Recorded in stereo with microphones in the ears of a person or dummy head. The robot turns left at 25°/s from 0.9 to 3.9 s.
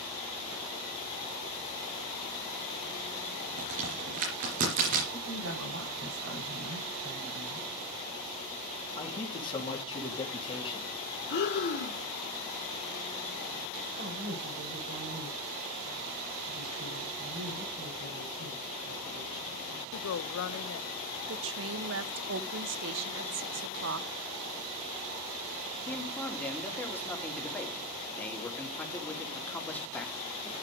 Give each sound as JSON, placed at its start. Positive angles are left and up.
{"t": 3.6, "sound": "a crack", "side_deg": -50, "distance_m": 3.5}
{"t": 5.1, "sound": "a woman speaking", "side_deg": -80, "distance_m": 7.5}
{"t": 9.0, "sound": "a man speaking", "side_deg": 30, "distance_m": 3.0}
{"t": 11.3, "sound": "breathing", "side_deg": 60, "distance_m": 1.6}
{"t": 13.9, "sound": "a woman speaking", "side_deg": -65, "distance_m": 7.5}
{"t": 19.9, "sound": "a woman speaking", "side_deg": 75, "distance_m": 0.7}
{"t": 21.3, "sound": "a woman speaking", "side_deg": -70, "distance_m": 1.0}
{"t": 25.9, "sound": "a man speaking", "side_deg": 10, "distance_m": 3.0}